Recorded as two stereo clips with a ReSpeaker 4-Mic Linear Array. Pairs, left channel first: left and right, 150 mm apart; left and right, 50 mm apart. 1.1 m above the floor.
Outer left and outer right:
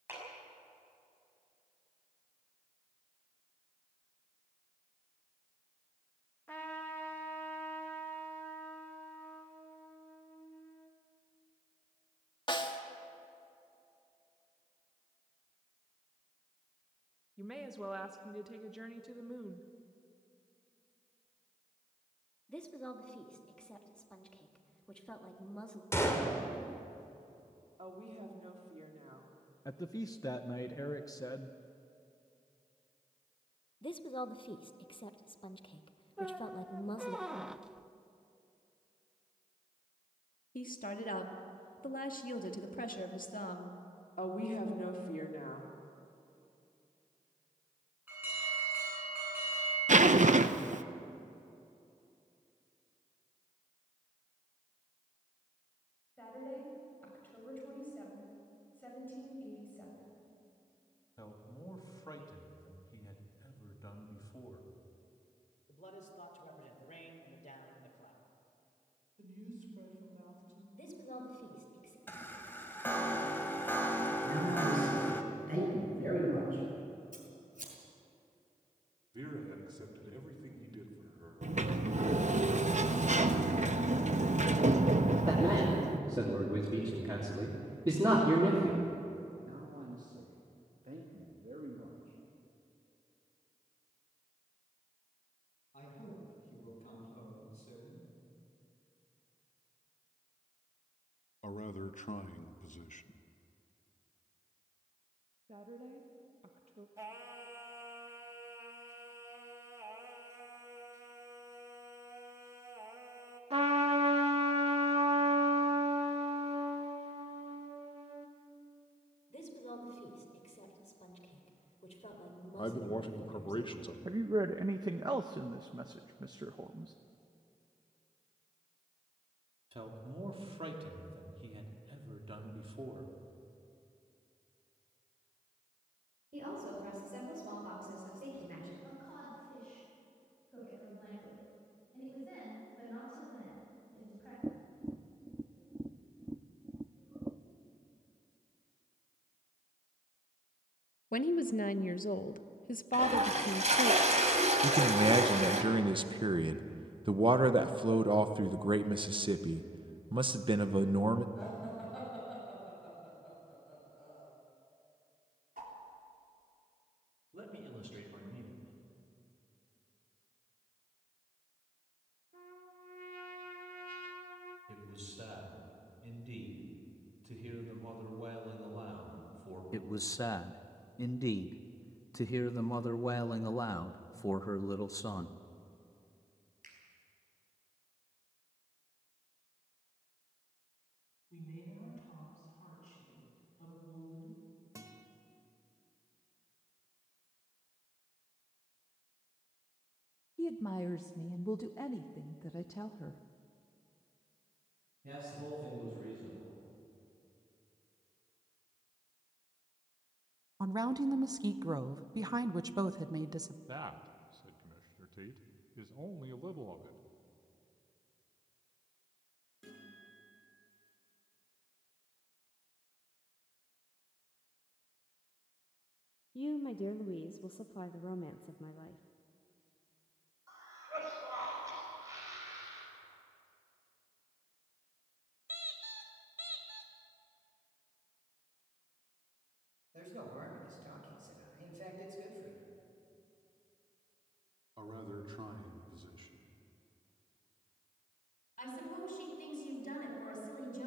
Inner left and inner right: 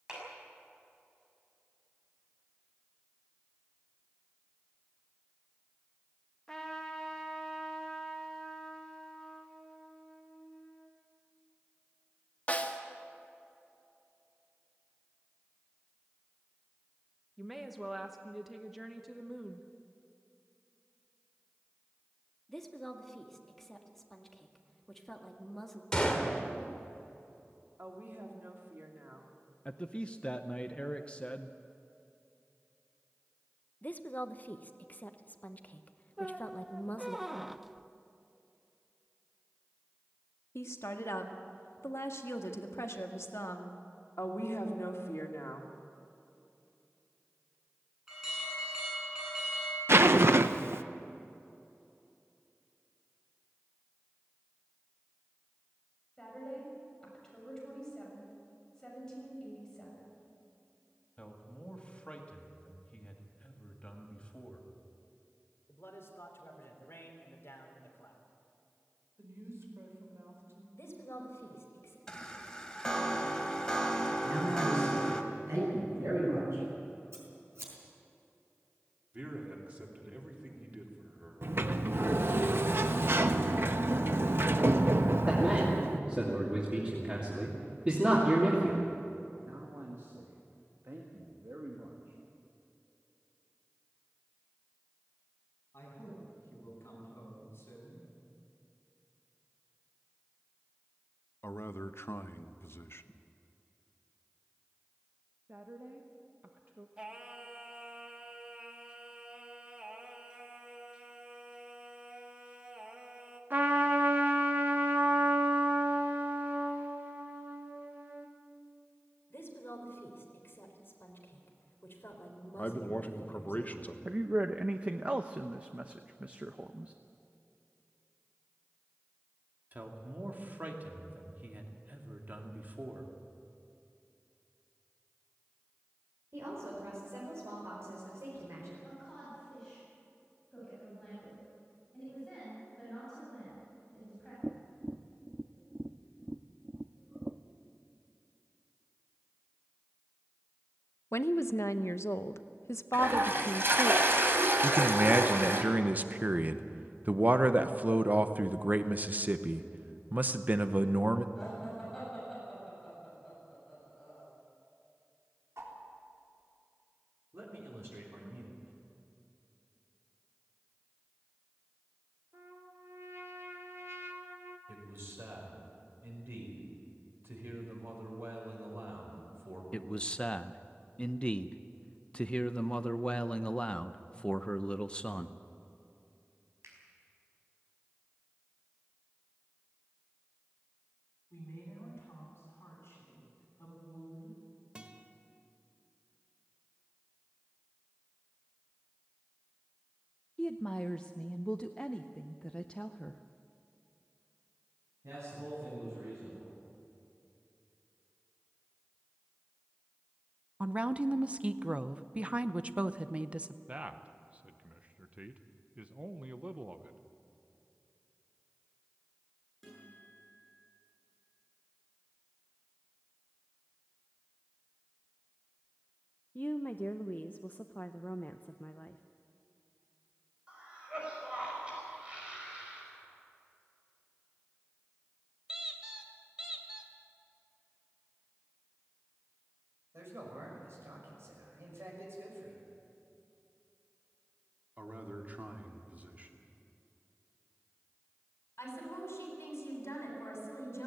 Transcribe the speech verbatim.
You may as well ask me to take a journey to the moon. This was all the feast except sponge cake, which felt like muzzle. Oh, we have no fear now. At the feast that night, Eric said, This was all the feast except sponge cake, which felt like muzzle. He started out. The lash yielded to the pressure of his thumb. Oh, we have no fear now. Saturday, October twenty-seventh, seventeen eighty-seven. Felt more frightened than he had ever done before. The blood is thought to represent rain and the down in the cloud. The news spread from mouth to... This was all the feast. Thank you very much. Vera had accepted everything he did for her. That man, said Lord Wisbeach impassively, is not your nephew. Now I'm safe. Thank you very much. I hope you will come home soon. A rather trying position. Saturday, October... I've been watching the preparations of it. Have you read anything else in this message, Mister Holmes? Felt more frightened than he had ever done before. He also pressed several small boxes of safety matches for codfish. Cook it from blankly. And it was then, but not till then, that he pressed. When he was nine years old, his father became sick. You can imagine that during this period, the water that flowed off through the great Mississippi must have been of enormous... Let me illustrate my meaning. It was sad, indeed, to hear the mother wailing aloud for... It was sad. Indeed, to hear the mother wailing aloud for her little son. We made our tops heart-shaped of wood. He admires me and will do anything that I tell her. Yes, the whole thing was reasonable. On rounding the mesquite grove, behind which both had made dis- That, said Commissioner Tate, is only a little of it. You, my dear Louise, will supply the romance of my life. There's no harm in this talking, said I. In fact, it's good for you. A rather trying position. I suppose she thinks you've done it for a silly joke.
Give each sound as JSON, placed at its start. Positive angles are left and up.
{"t": 0.1, "sound": "a clap", "side_deg": -15, "distance_m": 6.0}
{"t": 6.5, "sound": "a trumpet", "side_deg": 10, "distance_m": 1.7}
{"t": 12.5, "sound": "a snare drum", "side_deg": 35, "distance_m": 1.5}
{"t": 17.4, "sound": "a woman speaking", "side_deg": -5, "distance_m": 1.0}
{"t": 22.5, "sound": "a woman speaking", "side_deg": 5, "distance_m": 1.9}
{"t": 25.9, "sound": "a gunshot", "side_deg": 20, "distance_m": 2.5}
{"t": 27.8, "sound": "a woman speaking", "side_deg": -50, "distance_m": 2.5}
{"t": 29.6, "sound": "a man speaking", "side_deg": 25, "distance_m": 0.7}
{"t": 33.8, "sound": "a woman speaking", "side_deg": 35, "distance_m": 1.0}
{"t": 36.2, "sound": "a squeak", "side_deg": -5, "distance_m": 0.5}
{"t": 40.5, "sound": "a woman speaking", "side_deg": 75, "distance_m": 1.6}
{"t": 44.2, "sound": "a woman speaking", "side_deg": 75, "distance_m": 2.0}
{"t": 48.1, "sound": "an alarm", "side_deg": -15, "distance_m": 9.0}
{"t": 49.9, "sound": "a zipper", "side_deg": -60, "distance_m": 0.7}
{"t": 56.2, "sound": "a woman speaking", "side_deg": 15, "distance_m": 6.5}
{"t": 61.2, "sound": "a man speaking", "side_deg": 25, "distance_m": 2.5}
{"t": 65.7, "sound": "a man speaking", "side_deg": 55, "distance_m": 3.5}
{"t": 69.2, "sound": "a woman speaking", "side_deg": -65, "distance_m": 5.0}
{"t": 70.8, "sound": "a woman speaking", "side_deg": 65, "distance_m": 4.5}
{"t": 72.1, "sound": "a chime", "side_deg": 15, "distance_m": 1.9}
{"t": 74.2, "sound": "a man speaking", "side_deg": -75, "distance_m": 10.0}
{"t": 77.1, "sound": "scissors", "side_deg": -70, "distance_m": 5.0}
{"t": 79.1, "sound": "a man speaking", "side_deg": -35, "distance_m": 3.5}
{"t": 81.4, "sound": "a sliding door", "side_deg": -55, "distance_m": 0.9}
{"t": 85.3, "sound": "a man speaking", "side_deg": -25, "distance_m": 2.5}
{"t": 89.4, "sound": "a man speaking", "side_deg": -65, "distance_m": 2.0}
{"t": 95.7, "sound": "a man speaking", "side_deg": 50, "distance_m": 7.5}
{"t": 101.4, "sound": "a man speaking", "side_deg": 60, "distance_m": 0.8}
{"t": 105.5, "sound": "a woman speaking", "side_deg": -50, "distance_m": 1.3}
{"t": 107.0, "sound": "singing", "side_deg": -20, "distance_m": 1.5}
{"t": 113.5, "sound": "a trumpet", "side_deg": -45, "distance_m": 2.0}
{"t": 119.3, "sound": "a woman speaking", "side_deg": 50, "distance_m": 3.5}
{"t": 122.6, "sound": "a man speaking", "side_deg": 35, "distance_m": 1.3}
{"t": 124.0, "sound": "a man speaking", "side_deg": -30, "distance_m": 0.6}
{"t": 129.7, "sound": "a man speaking", "side_deg": -40, "distance_m": 2.5}
{"t": 136.3, "sound": "a woman speaking", "side_deg": -80, "distance_m": 4.5}
{"t": 138.8, "sound": "a woman speaking", "side_deg": 5, "distance_m": 8.0}
{"t": 144.4, "sound": "tapping", "side_deg": -20, "distance_m": 0.6}
{"t": 151.1, "sound": "a woman speaking", "side_deg": 75, "distance_m": 0.7}
{"t": 152.9, "sound": "a toilet flushing", "side_deg": -55, "distance_m": 2.0}
{"t": 154.6, "sound": "a man speaking", "side_deg": -35, "distance_m": 0.9}
{"t": 161.3, "sound": "laughter", "side_deg": 0, "distance_m": 8.5}
{"t": 165.6, "sound": "a whoosh", "side_deg": -75, "distance_m": 3.5}
{"t": 167.3, "sound": "a man speaking", "side_deg": -65, "distance_m": 3.5}
{"t": 172.3, "sound": "a trumpet", "side_deg": -75, "distance_m": 1.9}
{"t": 174.7, "sound": "a man speaking", "side_deg": -55, "distance_m": 5.0}
{"t": 179.7, "sound": "a man speaking", "side_deg": 25, "distance_m": 0.6}
{"t": 186.6, "sound": "a finger snap", "side_deg": -75, "distance_m": 5.5}
{"t": 191.3, "sound": "a woman speaking", "side_deg": 55, "distance_m": 9.5}
{"t": 194.8, "sound": "a guitar", "side_deg": -25, "distance_m": 1.5}
{"t": 200.4, "sound": "a woman speaking", "side_deg": 20, "distance_m": 0.6}
{"t": 205.0, "sound": "a man speaking", "side_deg": -70, "distance_m": 9.5}
{"t": 210.6, "sound": "a woman speaking", "side_deg": -25, "distance_m": 0.6}
{"t": 213.7, "sound": "a man speaking", "side_deg": -30, "distance_m": 0.9}
{"t": 219.6, "sound": "a guitar", "side_deg": 0, "distance_m": 10.0}
{"t": 226.3, "sound": "a woman speaking", "side_deg": 40, "distance_m": 0.5}
{"t": 230.5, "sound": "a cough", "side_deg": -25, "distance_m": 5.5}
{"t": 235.5, "sound": "a squeak", "side_deg": -15, "distance_m": 2.0}
{"t": 239.9, "sound": "a man speaking", "side_deg": -65, "distance_m": 6.0}
{"t": 244.8, "sound": "a man speaking", "side_deg": -35, "distance_m": 2.0}
{"t": 248.6, "sound": "a woman speaking", "side_deg": 65, "distance_m": 7.0}